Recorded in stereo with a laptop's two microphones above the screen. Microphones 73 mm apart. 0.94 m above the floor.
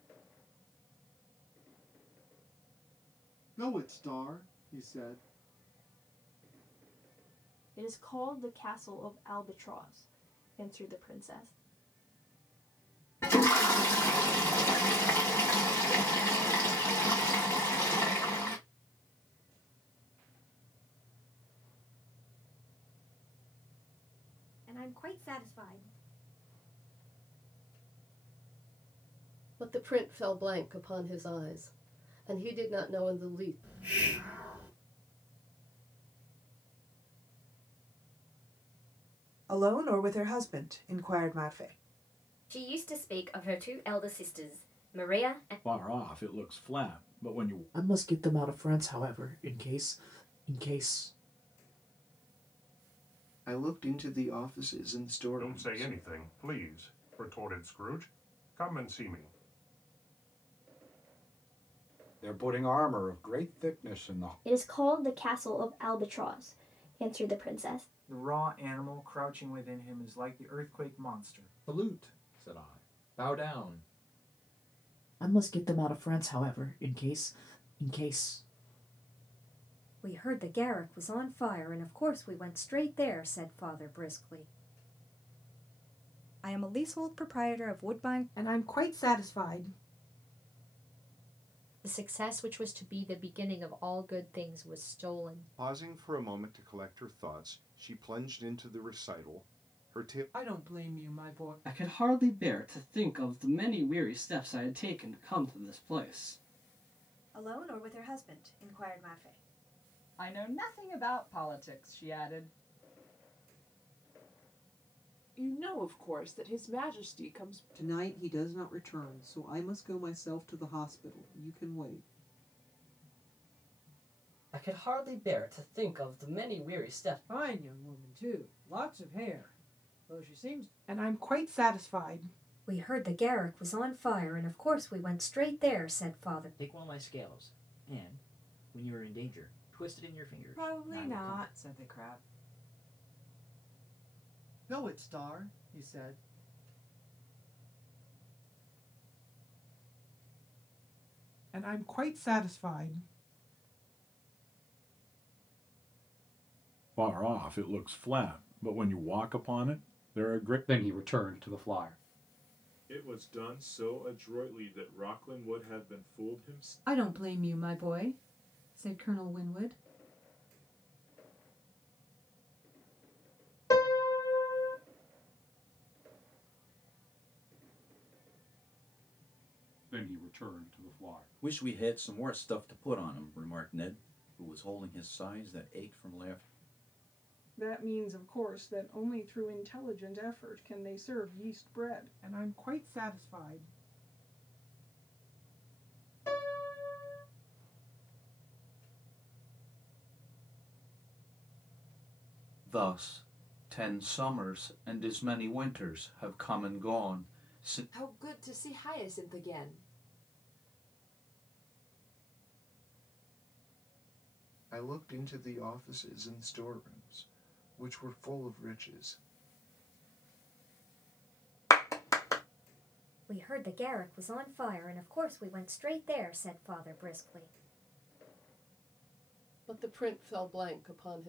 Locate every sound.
3.6 s a man speaking: 35° left (ahead or behind), 2 m
7.8 s a woman speaking: 30° left (ahead or behind), 1.9 m
13.2 s a toilet flushing: 35° left (ahead or behind), 1.9 m
24.7 s a woman speaking: 20° left (ahead or behind), 1.5 m
29.6 s a woman speaking: 30° right (ahead or behind), 0.6 m
33.6 s a hiss: 20° right (ahead or behind), 1.8 m
39.5 s a woman speaking: 50° right (ahead or behind), 0.8 m
42.5 s a woman speaking: 25° left (ahead or behind), 1.8 m
45.6 s a man speaking: 15° left (ahead or behind), 0.8 m
47.7 s a woman speaking: 40° right (ahead or behind), 0.8 m
53.5 s a man speaking: 20° left (ahead or behind), 1.5 m
55.4 s a man speaking: 35° left (ahead or behind), 1.8 m
62.2 s a man speaking: 10° left (ahead or behind), 1.7 m
64.5 s a woman speaking: 15° right (ahead or behind), 1.3 m
68.1 s a man speaking: 20° right (ahead or behind), 1.7 m
71.7 s a man speaking: 25° left (ahead or behind), 0.6 m
75.2 s a woman speaking: 40° left (ahead or behind), 0.7 m
80.0 s a woman speaking: 30° left (ahead or behind), 1.0 m
86.4 s a woman speaking: centre (ahead or behind), 0.5 m
88.4 s a woman speaking: 60° left (ahead or behind), 0.7 m
91.8 s a woman speaking: 25° right (ahead or behind), 1.0 m
95.6 s a man speaking: 70° right (ahead or behind), 0.5 m
100.3 s a woman speaking: 35° right (ahead or behind), 0.9 m
101.7 s a man speaking: 20° right (ahead or behind), 1.9 m
107.3 s a woman speaking: 15° right (ahead or behind), 1.4 m
110.2 s a woman speaking: 35° left (ahead or behind), 1.9 m
115.4 s a woman speaking: 20° left (ahead or behind), 1.3 m
117.8 s a woman speaking: 40° left (ahead or behind), 1.7 m
124.5 s a man speaking: 50° right (ahead or behind), 0.8 m
127.3 s a woman speaking: 20° right (ahead or behind), 1.2 m
130.9 s a woman speaking: 10° right (ahead or behind), 1.2 m
132.7 s a woman speaking: centre (ahead or behind), 1.7 m
136.6 s a man speaking: 55° left (ahead or behind), 0.9 m
140.6 s a woman speaking: 35° left (ahead or behind), 1.9 m
144.7 s a man speaking: 25° right (ahead or behind), 1.2 m
151.5 s a woman speaking: centre (ahead or behind), 0.6 m
157.0 s a man speaking: 25° right (ahead or behind), 0.5 m
160.7 s a man speaking: 5° right (ahead or behind), 0.8 m
162.9 s a man speaking: 20° right (ahead or behind), 1.7 m
166.9 s a woman speaking: 20° right (ahead or behind), 1.8 m
173.7 s a piano: 50° left (ahead or behind), 1.1 m
179.9 s a man speaking: 20° right (ahead or behind), 1.9 m
181.4 s a man speaking: 25° left (ahead or behind), 1.0 m
187.6 s a woman speaking: 30° left (ahead or behind), 0.7 m
192.2 s a woman speaking: 25° right (ahead or behind), 1.4 m
196.3 s a piano: 35° left (ahead or behind), 1.0 m
202.7 s a man speaking: 15° right (ahead or behind), 0.7 m
207.9 s a woman speaking: 55° left (ahead or behind), 1.0 m
214.7 s a man speaking: 45° left (ahead or behind), 1.2 m
221.7 s a clap: 45° left (ahead or behind), 0.7 m
223.3 s a woman speaking: 30° right (ahead or behind), 1.0 m
229.7 s a woman speaking: centre (ahead or behind), 1.5 m